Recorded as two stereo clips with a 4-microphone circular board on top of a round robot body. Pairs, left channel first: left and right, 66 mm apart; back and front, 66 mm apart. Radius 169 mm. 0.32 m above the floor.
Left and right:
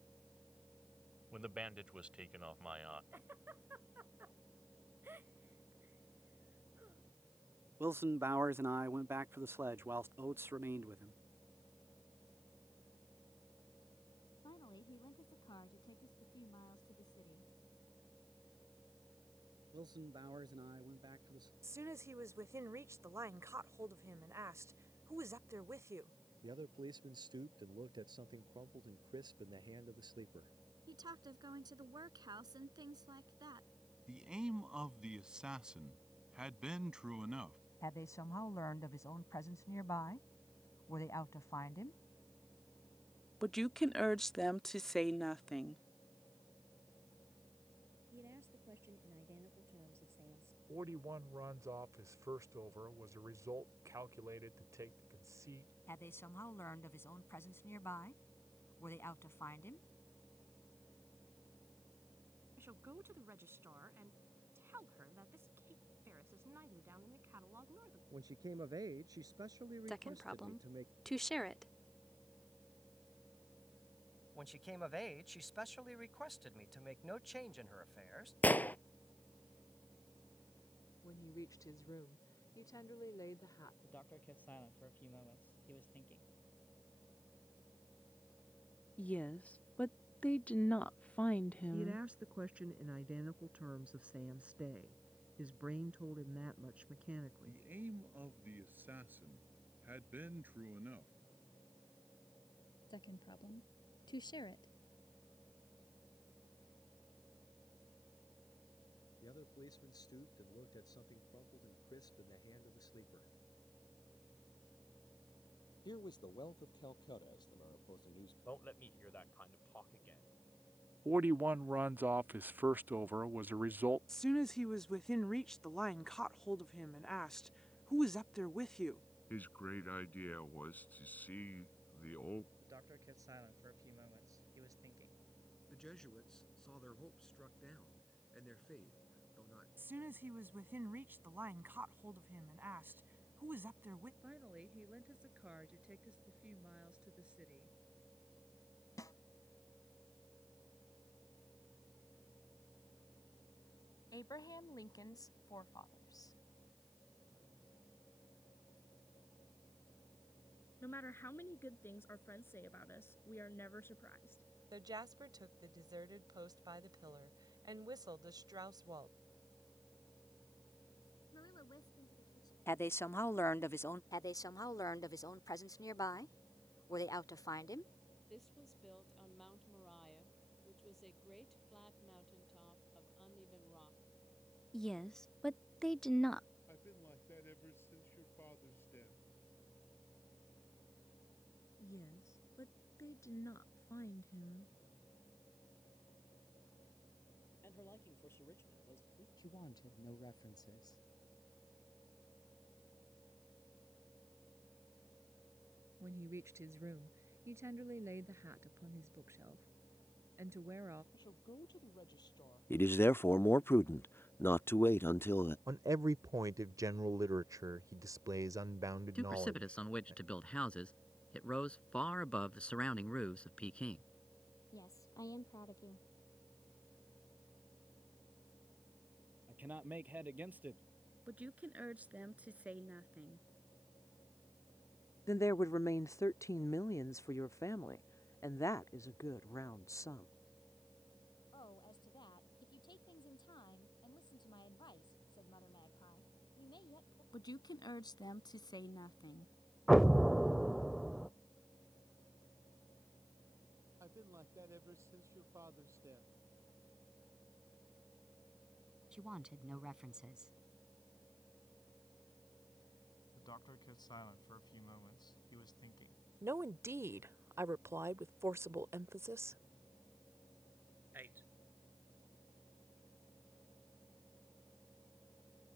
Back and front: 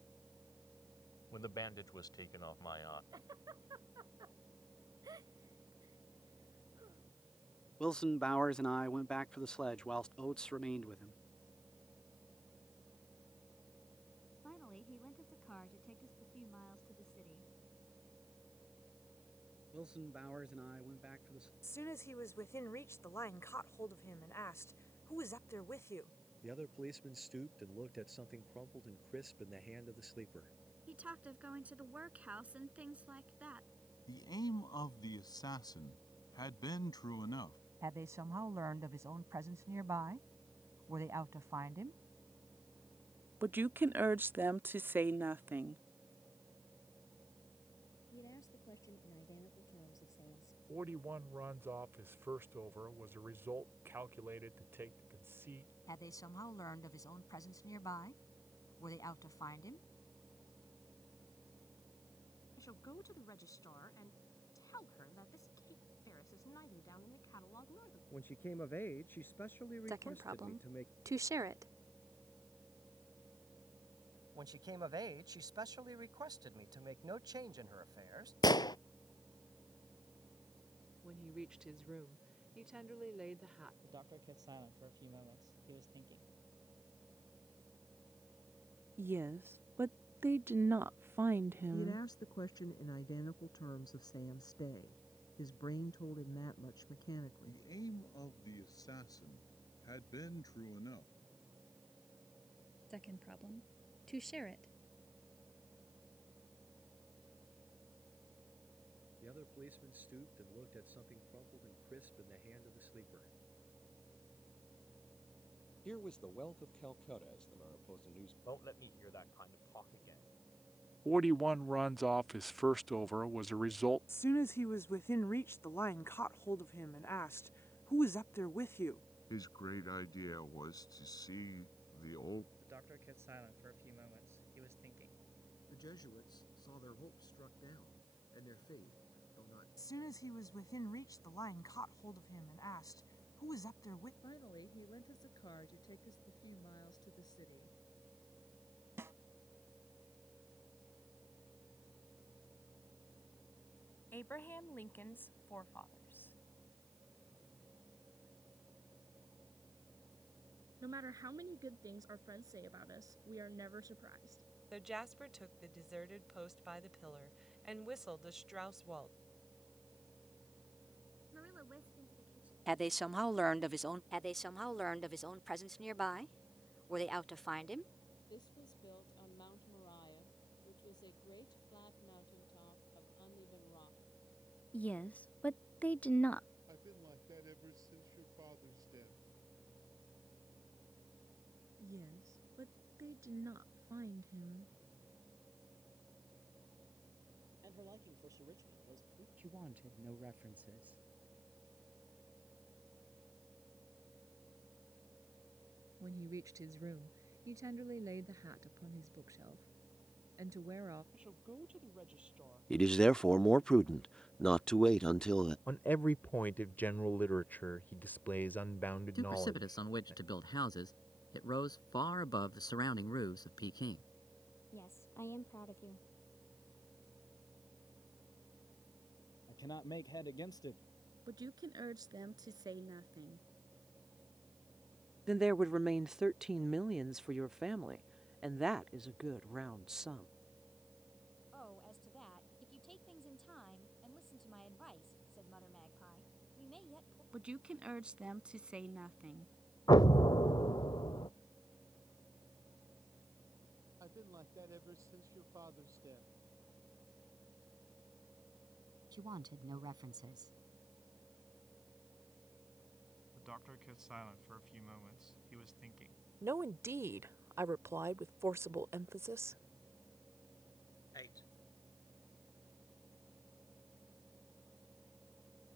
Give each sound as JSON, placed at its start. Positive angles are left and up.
{"t": 1.3, "sound": "a man speaking", "azimuth_deg": -165}
{"t": 3.1, "sound": "a giggle", "azimuth_deg": -30}
{"t": 7.8, "sound": "a man speaking", "azimuth_deg": -110}
{"t": 14.4, "sound": "a woman speaking", "azimuth_deg": 100}
{"t": 19.7, "sound": "a man speaking", "azimuth_deg": -75}
{"t": 21.6, "sound": "a woman speaking", "azimuth_deg": -135}
{"t": 26.4, "sound": "a man speaking", "azimuth_deg": -85}
{"t": 30.9, "sound": "a woman speaking", "azimuth_deg": -70}
{"t": 34.1, "sound": "a man speaking", "azimuth_deg": -165}
{"t": 37.8, "sound": "a woman speaking", "azimuth_deg": 45}
{"t": 43.4, "sound": "a woman speaking", "azimuth_deg": 10}
{"t": 48.1, "sound": "a woman speaking", "azimuth_deg": -140}
{"t": 50.7, "sound": "a man speaking", "azimuth_deg": -50}
{"t": 55.9, "sound": "a woman speaking", "azimuth_deg": 145}
{"t": 62.6, "sound": "a woman speaking", "azimuth_deg": -145}
{"t": 68.1, "sound": "a man speaking", "azimuth_deg": -120}
{"t": 69.9, "sound": "a woman speaking", "azimuth_deg": 5}
{"t": 74.3, "sound": "a man speaking", "azimuth_deg": 0}
{"t": 78.4, "sound": "an explosion", "azimuth_deg": 160}
{"t": 81.0, "sound": "a woman speaking", "azimuth_deg": 80}
{"t": 83.8, "sound": "a man speaking", "azimuth_deg": 25}
{"t": 89.0, "sound": "a woman speaking", "azimuth_deg": 30}
{"t": 91.7, "sound": "a woman speaking", "azimuth_deg": -160}
{"t": 97.5, "sound": "a man speaking", "azimuth_deg": -150}
{"t": 102.9, "sound": "a woman speaking", "azimuth_deg": 95}
{"t": 109.2, "sound": "a man speaking", "azimuth_deg": 65}
{"t": 115.8, "sound": "a man speaking", "azimuth_deg": 100}
{"t": 118.5, "sound": "a man speaking", "azimuth_deg": 150}
{"t": 121.0, "sound": "a man speaking", "azimuth_deg": -95}
{"t": 124.1, "sound": "a woman speaking", "azimuth_deg": 170}
{"t": 129.3, "sound": "a man speaking", "azimuth_deg": 160}
{"t": 132.6, "sound": "a man speaking", "azimuth_deg": -50}
{"t": 135.7, "sound": "a man speaking", "azimuth_deg": 175}
{"t": 139.8, "sound": "a woman speaking", "azimuth_deg": -150}
{"t": 144.2, "sound": "a woman speaking", "azimuth_deg": -165}
{"t": 149.0, "sound": "a snare drum", "azimuth_deg": 55}
{"t": 154.1, "sound": "a woman speaking", "azimuth_deg": 120}
{"t": 160.8, "sound": "a woman speaking", "azimuth_deg": 35}
{"t": 164.7, "sound": "a woman speaking", "azimuth_deg": -85}
{"t": 171.3, "sound": "a woman speaking", "azimuth_deg": 70}
{"t": 172.7, "sound": "a woman speaking", "azimuth_deg": 85}
{"t": 174.1, "sound": "a woman speaking", "azimuth_deg": 95}
{"t": 178.3, "sound": "a woman speaking", "azimuth_deg": 175}
{"t": 184.7, "sound": "a woman speaking", "azimuth_deg": 160}
{"t": 186.7, "sound": "a man speaking", "azimuth_deg": 35}
{"t": 191.8, "sound": "a woman speaking", "azimuth_deg": 45}
{"t": 197.6, "sound": "a man speaking", "azimuth_deg": 35}
{"t": 199.4, "sound": "a woman speaking", "azimuth_deg": 70}
{"t": 206.0, "sound": "a woman speaking", "azimuth_deg": -40}
{"t": 211.1, "sound": "a woman speaking", "azimuth_deg": 75}
{"t": 212.7, "sound": "a man speaking", "azimuth_deg": 110}
{"t": 215.7, "sound": "a man speaking", "azimuth_deg": -115}
{"t": 219.2, "sound": "a man speaking", "azimuth_deg": 165}
{"t": 224.7, "sound": "a woman speaking", "azimuth_deg": 130}
{"t": 229.5, "sound": "a man speaking", "azimuth_deg": -155}
{"t": 231.3, "sound": "a woman speaking", "azimuth_deg": -20}
{"t": 235.3, "sound": "a woman speaking", "azimuth_deg": 80}
{"t": 241.5, "sound": "a woman speaking", "azimuth_deg": 95}
{"t": 247.3, "sound": "a woman speaking", "azimuth_deg": 75}
{"t": 249.9, "sound": "an explosion", "azimuth_deg": 180}
{"t": 254.0, "sound": "a man speaking", "azimuth_deg": -40}
{"t": 259.1, "sound": "a woman speaking", "azimuth_deg": -10}
{"t": 263.4, "sound": "a man speaking", "azimuth_deg": 85}
{"t": 266.4, "sound": "a woman speaking", "azimuth_deg": -45}
{"t": 271.1, "sound": "a man speaking", "azimuth_deg": -150}